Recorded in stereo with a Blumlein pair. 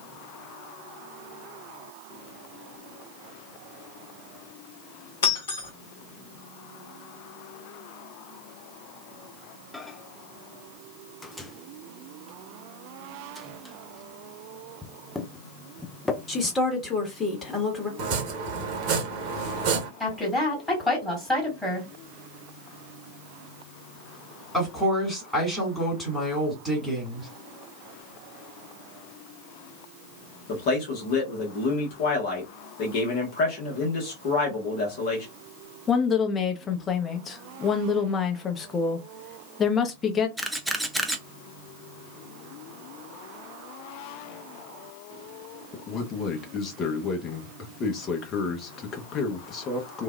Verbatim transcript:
She started to her feet and looked around. After that, I quite lost sight of her. Of course, I shall go to my old diggings. The place was lit with a gloomy twilight that gave an impression of indescribable desolation. One little maid from Playmates, one little mind from school. There must be get... What light is there lighting a face like hers to compare with the soft glow?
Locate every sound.
5.2 s breaking glass: 55° left, 2.0 m
9.7 s a microwave: 10° left, 0.6 m
16.3 s a woman speaking: 15° left, 1.6 m
18.0 s chopping: 40° right, 1.0 m
20.0 s a woman speaking: 10° left, 2 m
24.5 s a woman speaking: 10° left, 2 m
30.5 s a man speaking: 45° left, 1.3 m
35.9 s a woman speaking: 20° left, 0.9 m
40.4 s a camera shutter: straight ahead, 0.6 m
45.7 s a man speaking: 30° left, 0.9 m